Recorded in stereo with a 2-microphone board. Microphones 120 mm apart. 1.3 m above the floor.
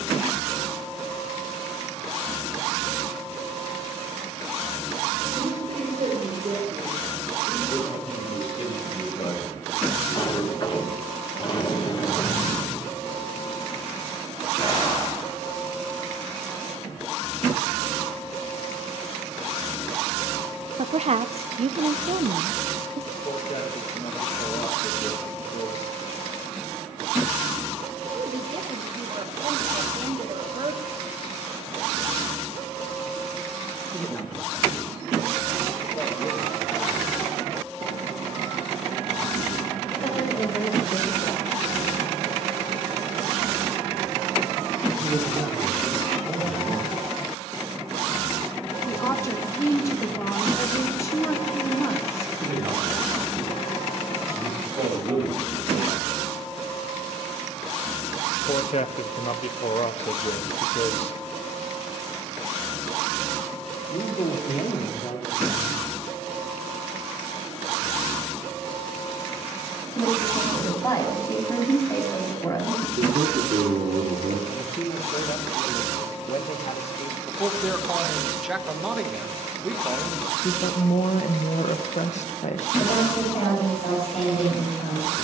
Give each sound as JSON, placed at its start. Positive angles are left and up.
{"t": 5.3, "sound": "a woman speaking", "side_deg": -50, "distance_m": 5.5}
{"t": 7.7, "sound": "a man speaking", "side_deg": 50, "distance_m": 6.0}
{"t": 10.2, "sound": "a sliding door", "side_deg": 40, "distance_m": 1.6}
{"t": 14.6, "sound": "an explosion", "side_deg": 40, "distance_m": 9.5}
{"t": 20.8, "sound": "a woman speaking", "side_deg": -60, "distance_m": 0.6}
{"t": 23.2, "sound": "a man speaking", "side_deg": 60, "distance_m": 1.8}
{"t": 28.1, "sound": "a woman speaking", "side_deg": -50, "distance_m": 2.5}
{"t": 33.9, "sound": "a man speaking", "side_deg": 15, "distance_m": 1.7}
{"t": 40.0, "sound": "a woman speaking", "side_deg": 75, "distance_m": 5.0}
{"t": 44.9, "sound": "a man speaking", "side_deg": 0, "distance_m": 3.5}
{"t": 48.9, "sound": "a woman speaking", "side_deg": 25, "distance_m": 1.2}
{"t": 52.4, "sound": "a man speaking", "side_deg": -25, "distance_m": 6.0}
{"t": 58.5, "sound": "a man speaking", "side_deg": 60, "distance_m": 0.6}
{"t": 63.9, "sound": "a man speaking", "side_deg": 70, "distance_m": 2.5}
{"t": 69.9, "sound": "a woman speaking", "side_deg": 30, "distance_m": 3.5}
{"t": 73.0, "sound": "a man speaking", "side_deg": -85, "distance_m": 3.5}
{"t": 74.5, "sound": "a man speaking", "side_deg": 60, "distance_m": 1.5}
{"t": 77.3, "sound": "a man speaking", "side_deg": -5, "distance_m": 1.5}
{"t": 80.4, "sound": "a woman speaking", "side_deg": 70, "distance_m": 1.0}
{"t": 82.8, "sound": "a woman speaking", "side_deg": 70, "distance_m": 8.0}